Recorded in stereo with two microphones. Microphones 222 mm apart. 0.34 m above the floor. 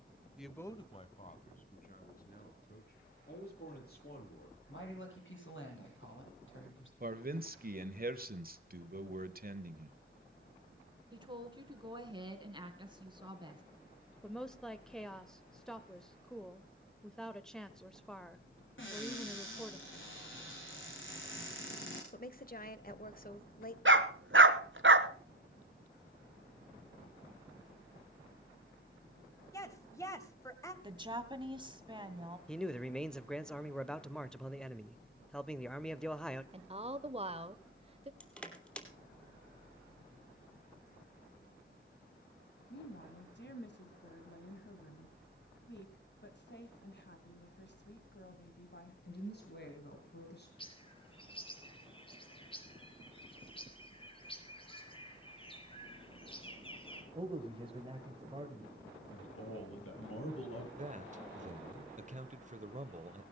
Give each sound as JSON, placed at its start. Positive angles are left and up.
{"t": 0.4, "sound": "a man speaking", "side_deg": -5, "distance_m": 0.9}
{"t": 3.3, "sound": "a man speaking", "side_deg": 45, "distance_m": 8.5}
{"t": 4.7, "sound": "a woman speaking", "side_deg": 60, "distance_m": 9.0}
{"t": 7.0, "sound": "a man speaking", "side_deg": -40, "distance_m": 1.4}
{"t": 11.1, "sound": "a woman speaking", "side_deg": -20, "distance_m": 3.0}
{"t": 14.2, "sound": "a woman speaking", "side_deg": 5, "distance_m": 1.1}
{"t": 18.8, "sound": "a cupboard door", "side_deg": 60, "distance_m": 8.0}
{"t": 22.1, "sound": "a woman speaking", "side_deg": 40, "distance_m": 1.2}
{"t": 23.9, "sound": "a dog barking", "side_deg": -60, "distance_m": 1.2}
{"t": 29.5, "sound": "a woman speaking", "side_deg": 15, "distance_m": 2.0}
{"t": 30.8, "sound": "a woman speaking", "side_deg": -20, "distance_m": 2.0}
{"t": 32.5, "sound": "a man speaking", "side_deg": 5, "distance_m": 0.9}
{"t": 36.5, "sound": "a woman speaking", "side_deg": -25, "distance_m": 1.2}
{"t": 38.2, "sound": "crushing", "side_deg": 5, "distance_m": 3.0}
{"t": 42.7, "sound": "a woman speaking", "side_deg": 55, "distance_m": 2.5}
{"t": 49.0, "sound": "a woman speaking", "side_deg": 50, "distance_m": 3.0}
{"t": 50.6, "sound": "a bird", "side_deg": 25, "distance_m": 2.5}
{"t": 57.1, "sound": "a man speaking", "side_deg": -25, "distance_m": 2.0}
{"t": 59.1, "sound": "a man speaking", "side_deg": 80, "distance_m": 9.5}
{"t": 60.8, "sound": "a man speaking", "side_deg": -35, "distance_m": 1.0}